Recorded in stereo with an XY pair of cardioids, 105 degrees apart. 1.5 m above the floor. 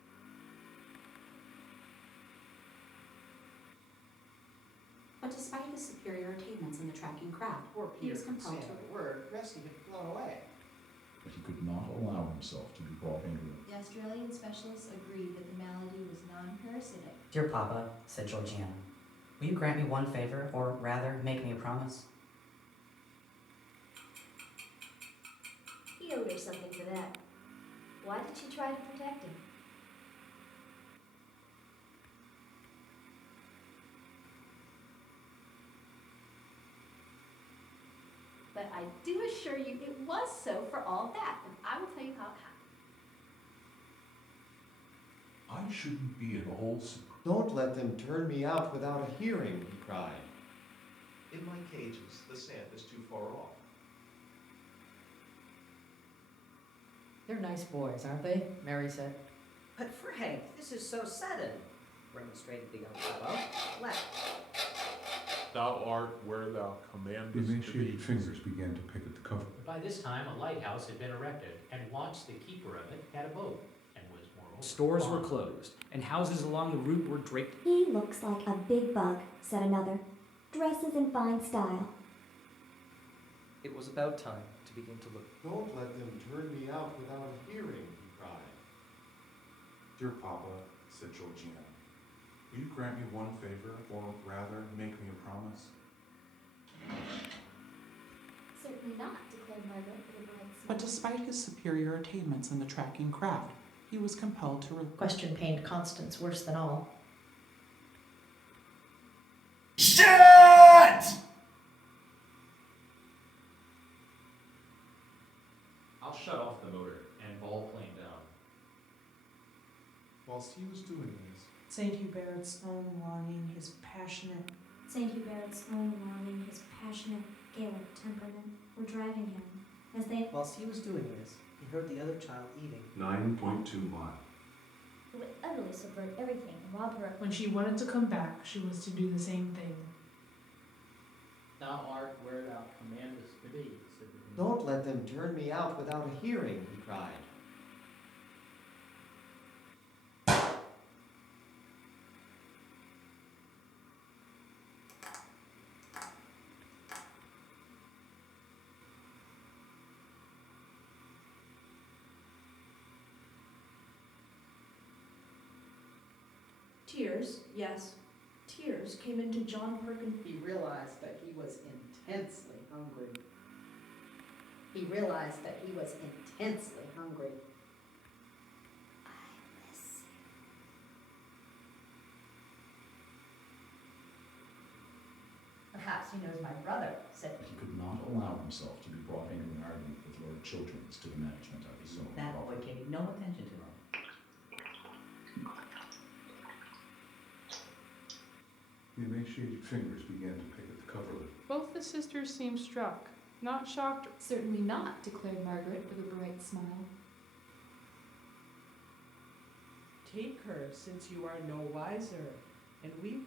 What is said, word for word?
But despite his superior attainments in the tracking craft, Poor he Peter was compelled to at work. Rescue had flown away. But he could not allow himself to be brought into it. The Australian specialists agreed that the malady was non-parasitic. Dear Papa, said Georgiana, will you grant me one favor, or rather, make me a promise? He owed her something for that. Why did she try to protect him? But I do assure you it was so for all that, and I will tell you how it happened. I shouldn't be at all surprised. Don't let them turn me out without a hearing, he cried. In my cages, the sand is too far off. They're nice boys, aren't they? Mary said. But Frank, this is so sudden, remonstrated the young fellow. Let. Thou art where thou commandest to be. The emaciated fingers began to pick at the cover. By this time, a lighthouse had been erected, and Watts, the keeper of it, had a boat, and was moreover. Stores were closed, and houses along the route were draped. He looks like a big bug, said another. Dresses in fine style. It was about time to begin to look. Don't let them turn me out without a hearing, he cried. Dear Papa, said Georgiana, will you grant me one favor, or rather, make me a promise? Certainly not, declared Margaret with a bright smile. But despite his superior attainments in the tracking craft, he was compelled to... Re- Question pained Constance worse than all. Shit! I'll shut off the motor and ball plane down. Whilst he was doing this, Saint Hubert's own longing, his passionate... Saint Hubert's own longing, his passionate Gaelic temperament were driving him as they... Whilst he was doing this, he heard the other child eating. nine point two miles. It would utterly subvert everything and rob her of... When she wanted to come back, she was to do the same thing. Thou art where thou commandest to be, said the... Don't let them turn me out without a hearing, he cried. Tears, yes, tears came into John Perkins. He realized that he was intensely hungry. He realized that he was intensely hungry. I miss you. Perhaps he knows my brother, said he. He could not allow himself to be brought into an argument with Lord Chilterns to the management of his own That boy paid no attention to him. The emaciated fingers began to pick at the coverlet. Both the sisters seemed struck, not shocked. Certainly not, declared Margaret with a bright smile. Take her, since you are no wiser, and we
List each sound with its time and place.
5.2 s a woman speaking: 30° left, 1.7 m
7.7 s a man speaking: 40° right, 1.1 m
11.2 s a man speaking: 10° right, 1.2 m
13.7 s a woman speaking: 65° left, 1.7 m
17.3 s a man speaking: 30° left, 1.9 m
23.9 s ticking: 55° right, 1.5 m
26.0 s a woman speaking: 30° left, 1.8 m
38.5 s a woman speaking: 10° left, 1.1 m
45.5 s a man speaking: 10° left, 1.5 m
47.2 s a man speaking: 40° left, 1.0 m
51.3 s a man speaking: 50° left, 1.6 m
57.3 s a man speaking: 35° right, 0.9 m
59.8 s a man speaking: 25° left, 1.1 m
62.9 s an alarm clock: 30° left, 1.9 m
65.5 s a man speaking: 30° right, 0.6 m
67.3 s a man speaking: 20° right, 0.9 m
69.6 s a man speaking: 25° left, 1.6 m
74.6 s a man speaking: 50° left, 0.5 m
77.7 s a woman speaking: 5° left, 0.5 m
83.6 s a man speaking: straight ahead, 0.6 m
85.4 s a man speaking: 25° left, 1.6 m
90.0 s a man speaking: 35° left, 1.6 m
96.7 s a drawer: 70° right, 1.8 m
98.5 s a woman speaking: 55° right, 1.1 m
100.7 s a woman speaking: 65° right, 0.6 m
105.0 s a woman speaking: 5° right, 1.0 m
109.8 s a shout: 10° right, 1.0 m
116.0 s a man speaking: 70° right, 1.0 m
120.3 s a man speaking: 60° left, 1.2 m
121.7 s a woman speaking: 40° right, 1.0 m
124.9 s a woman speaking: 35° left, 1.6 m
130.3 s a man speaking: 35° left, 1.4 m
132.9 s a man speaking: 55° right, 1.2 m
135.1 s a woman speaking: 55° right, 0.8 m
137.2 s a woman speaking: 45° left, 1.2 m
141.6 s a man speaking: 35° right, 0.8 m
144.4 s a man speaking: 30° left, 1.2 m
150.3 s a gunshot: 30° right, 1.3 m
154.9 s tapping: 30° left, 0.9 m
166.9 s a woman speaking: 35° left, 1.7 m
170.2 s a woman speaking: 65° right, 1.1 m
174.7 s a woman speaking: 55° left, 1.4 m
179.1 s whispering: 20° left, 0.7 m
185.7 s a woman speaking: 70° right, 1.7 m
187.4 s a man speaking: 35° left, 1.8 m
192.2 s a man speaking: 40° left, 0.8 m
193.9 s a gasp: 65° right, 0.9 m
199.0 s a man speaking: 25° left, 1.4 m
201.5 s a woman speaking: 5° right, 0.6 m
204.2 s a woman speaking: 60° right, 0.9 m
210.1 s a woman speaking: 40° right, 0.7 m